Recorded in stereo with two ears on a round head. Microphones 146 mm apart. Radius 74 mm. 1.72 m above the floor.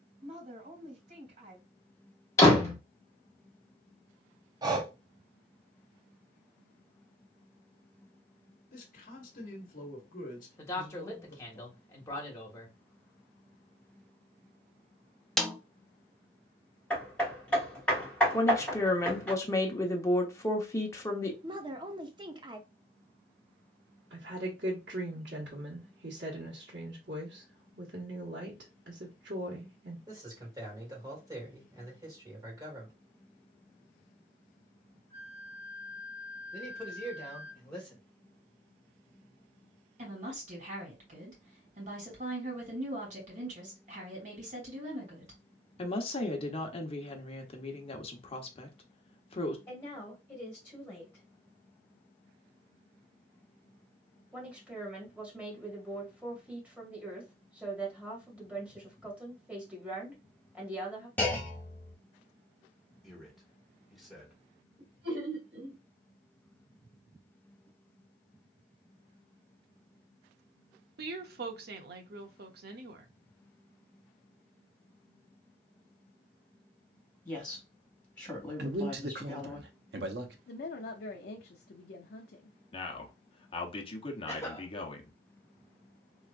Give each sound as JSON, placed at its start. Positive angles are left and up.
{"t": 0.2, "sound": "a woman speaking", "side_deg": -45, "distance_m": 3.0}
{"t": 2.4, "sound": "a door slam", "side_deg": 20, "distance_m": 1.4}
{"t": 4.6, "sound": "breathing", "side_deg": -25, "distance_m": 0.7}
{"t": 8.7, "sound": "a man speaking", "side_deg": 50, "distance_m": 1.2}
{"t": 10.6, "sound": "a man speaking", "side_deg": 20, "distance_m": 1.6}
{"t": 15.4, "sound": "a snare drum", "side_deg": 5, "distance_m": 0.6}
{"t": 16.9, "sound": "hammering", "side_deg": 10, "distance_m": 3.0}
{"t": 18.3, "sound": "a woman speaking", "side_deg": 20, "distance_m": 1.0}
{"t": 21.4, "sound": "a woman speaking", "side_deg": -30, "distance_m": 0.9}
{"t": 24.1, "sound": "a woman speaking", "side_deg": -70, "distance_m": 1.4}
{"t": 30.1, "sound": "a man speaking", "side_deg": -25, "distance_m": 2.5}
{"t": 35.1, "sound": "a flute", "side_deg": 10, "distance_m": 2.0}
{"t": 36.5, "sound": "a man speaking", "side_deg": 5, "distance_m": 2.0}
{"t": 40.0, "sound": "a woman speaking", "side_deg": -50, "distance_m": 3.0}
{"t": 45.8, "sound": "a woman speaking", "side_deg": 35, "distance_m": 1.0}
{"t": 49.7, "sound": "a woman speaking", "side_deg": 10, "distance_m": 1.8}
{"t": 54.3, "sound": "a woman speaking", "side_deg": -10, "distance_m": 2.0}
{"t": 61.2, "sound": "a clunk", "side_deg": 10, "distance_m": 1.2}
{"t": 63.0, "sound": "a man speaking", "side_deg": 0, "distance_m": 1.9}
{"t": 64.8, "sound": "laughter", "side_deg": -75, "distance_m": 1.7}
{"t": 71.0, "sound": "a woman speaking", "side_deg": -70, "distance_m": 0.8}
{"t": 77.2, "sound": "a woman speaking", "side_deg": 5, "distance_m": 2.5}
{"t": 78.6, "sound": "a man speaking", "side_deg": -70, "distance_m": 0.8}
{"t": 80.5, "sound": "a woman speaking", "side_deg": 65, "distance_m": 0.6}
{"t": 82.7, "sound": "a man speaking", "side_deg": 35, "distance_m": 1.0}
{"t": 84.3, "sound": "a cough", "side_deg": 20, "distance_m": 1.7}